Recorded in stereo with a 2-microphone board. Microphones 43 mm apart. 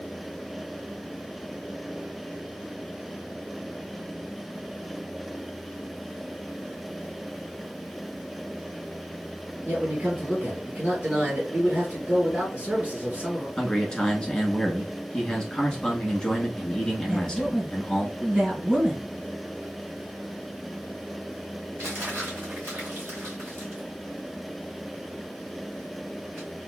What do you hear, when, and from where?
9.7 s a man speaking: 30° right (ahead or behind), 1.9 m
13.6 s a man speaking: 20° left (ahead or behind), 1.2 m
17.1 s a woman speaking: 35° right (ahead or behind), 1.7 m
21.8 s crumpling: 60° right (ahead or behind), 2.5 m